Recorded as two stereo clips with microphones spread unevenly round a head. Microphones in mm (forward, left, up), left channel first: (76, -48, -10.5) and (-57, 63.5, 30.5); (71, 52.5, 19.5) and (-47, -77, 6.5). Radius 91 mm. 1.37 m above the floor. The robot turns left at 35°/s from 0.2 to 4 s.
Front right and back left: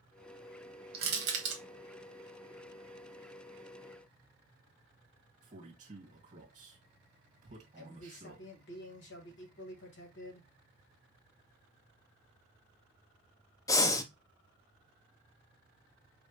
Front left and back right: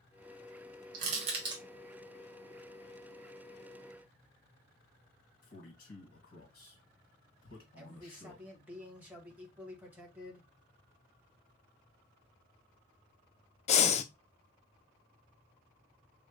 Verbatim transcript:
forty-two across. Put on Every a show. Sapient being shall be equally protected.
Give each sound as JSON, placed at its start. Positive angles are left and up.
{"t": 0.9, "sound": "crushing", "azimuth_deg": 180, "distance_m": 1.2}
{"t": 5.4, "sound": "a man speaking", "azimuth_deg": 90, "distance_m": 1.9}
{"t": 7.8, "sound": "a man speaking", "azimuth_deg": -50, "distance_m": 1.8}
{"t": 13.7, "sound": "breathing", "azimuth_deg": 5, "distance_m": 0.5}